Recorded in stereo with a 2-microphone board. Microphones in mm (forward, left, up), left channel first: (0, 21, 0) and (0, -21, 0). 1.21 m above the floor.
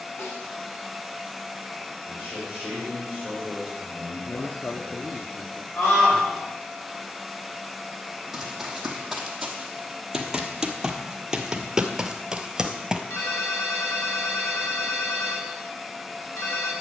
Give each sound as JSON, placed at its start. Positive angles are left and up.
{"t": 0.2, "sound": "a snare drum", "side_deg": 70, "distance_m": 2.5}
{"t": 2.0, "sound": "a man speaking", "side_deg": 65, "distance_m": 5.0}
{"t": 4.2, "sound": "a man speaking", "side_deg": 40, "distance_m": 0.6}
{"t": 5.8, "sound": "a scream", "side_deg": 75, "distance_m": 7.0}
{"t": 8.3, "sound": "running footsteps", "side_deg": -10, "distance_m": 2.5}
{"t": 13.1, "sound": "a ringtone", "side_deg": 80, "distance_m": 3.0}